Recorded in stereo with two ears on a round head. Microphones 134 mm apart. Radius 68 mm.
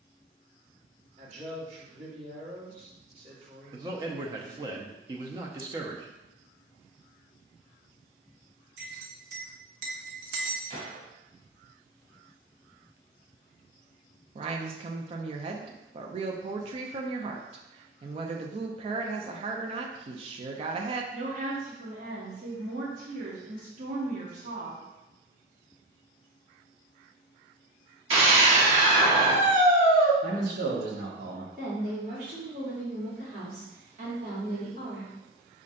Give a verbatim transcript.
Though Edward had fled, he was not discouraged. Rhymes come from your head, but real poetry from your heart. And whether the blue parrot has a heart or not, he's sure got a head. No answer from Anne, save more tears and stormier sob. Simon Stowe is now calling. Then they rushed into the living room of the house and found Lady Aura.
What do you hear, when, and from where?
1.2 s a man speaking: 45° right (ahead or behind), 1.7 m
3.7 s a man speaking: 25° right (ahead or behind), 0.6 m
8.8 s a clink: 65° right (ahead or behind), 1.0 m
10.7 s a gunshot: 60° right (ahead or behind), 2 m
14.3 s a woman speaking: 40° right (ahead or behind), 0.5 m
21.1 s a woman speaking: 55° right (ahead or behind), 1.3 m
28.1 s a scream: 35° right (ahead or behind), 1.9 m
30.2 s a man speaking: 65° right (ahead or behind), 1.2 m
31.6 s a woman speaking: 50° right (ahead or behind), 1.8 m